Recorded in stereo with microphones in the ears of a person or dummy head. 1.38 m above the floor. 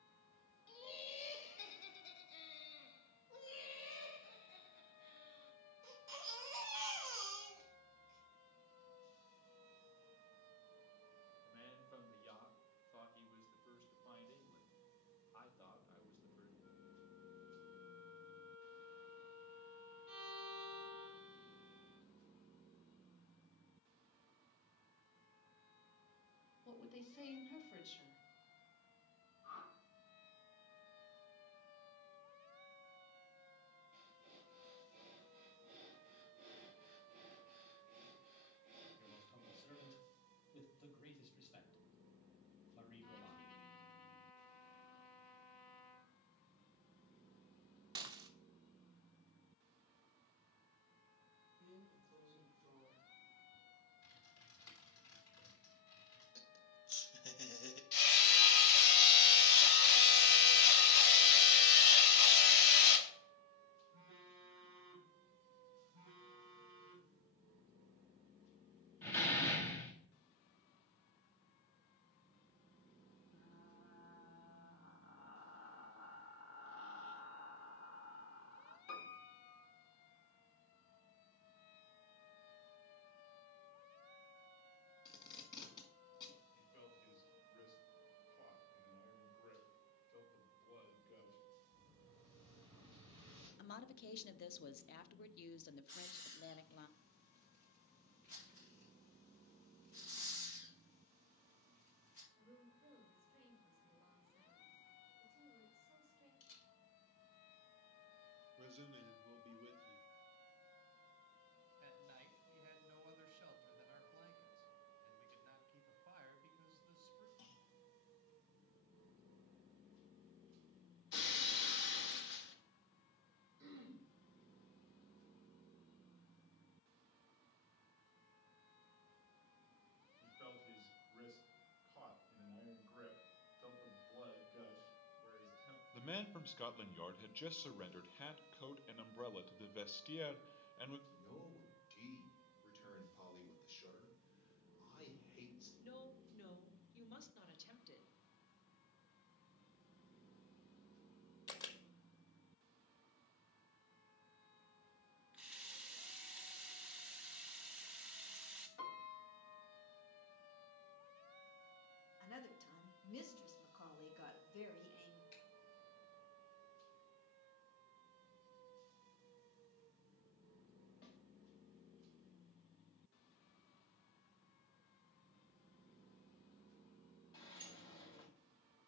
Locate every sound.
0.7 s laughter: 30° left (ahead or behind), 1.5 m; by 5.5 s 50° left (ahead or behind), 1.9 m
5.8 s a baby crying: 10° right (ahead or behind), 3 m
11.4 s a man speaking: 15° left (ahead or behind), 1.5 m
16.6 s a flute: 15° left (ahead or behind), 1.6 m
20.1 s a violin: 5° right (ahead or behind), 1.1 m
26.6 s a woman speaking: 40° left (ahead or behind), 2.5 m
29.4 s a whoosh: 40° left (ahead or behind), 4.5 m
33.9 s breathing: 45° right (ahead or behind), 2.5 m
39.0 s a man speaking: 35° left (ahead or behind), 1.9 m
43.0 s a trumpet: 25° left (ahead or behind), 2 m
48.0 s dishes clattering: 20° right (ahead or behind), 0.6 m
51.6 s a drawer: 40° right (ahead or behind), 4 m
54.0 s typing on a keyboard: 80° left, 3 m
56.4 s laughter: 65° left (ahead or behind), 1.2 m
57.9 s hammering: 55° left (ahead or behind), 1.0 m
63.9 s a phone buzzing: 25° right (ahead or behind), 3 m
69.0 s a door slam: 15° left (ahead or behind), 1.5 m
73.3 s frying: 80° left, 2 m
78.9 s a piano: 75° left (ahead or behind), 3.5 m
85.0 s tape being pulled: 25° left (ahead or behind), 1.9 m
86.5 s a man speaking: 60° left (ahead or behind), 5 m
91.7 s an explosion: 25° right (ahead or behind), 4 m
93.6 s a woman speaking: 45° left (ahead or behind), 0.7 m
95.9 s a hiss: 65° left (ahead or behind), 2.5 m
102.3 s a woman speaking: centre (ahead or behind), 4 m
106.4 s a camera shutter: 80° left, 1.5 m
108.6 s a man speaking: 30° right (ahead or behind), 0.8 m
111.8 s a man speaking: 45° right (ahead or behind), 1.1 m
117.4 s a clunk: 65° left (ahead or behind), 1.1 m
121.1 s breaking glass: 60° left (ahead or behind), 1.2 m
123.6 s throat clearing: 15° right (ahead or behind), 3.5 m
130.2 s a man speaking: 15° right (ahead or behind), 4 m
135.9 s a man speaking: 10° left (ahead or behind), 0.7 m
141.1 s a man speaking: 65° left (ahead or behind), 3.5 m
145.8 s a woman speaking: 45° left (ahead or behind), 1.3 m
151.5 s a camera shutter: 25° left (ahead or behind), 1.0 m
155.3 s a running tap: 5° right (ahead or behind), 0.8 m
158.8 s a piano: 85° left, 1.9 m
162.2 s a woman speaking: 85° left, 1.7 m
165.3 s a finger snap: 55° left (ahead or behind), 2.5 m
171.0 s a snare drum: 65° left (ahead or behind), 1.8 m
177.3 s a sliding door: 25° left (ahead or behind), 1.7 m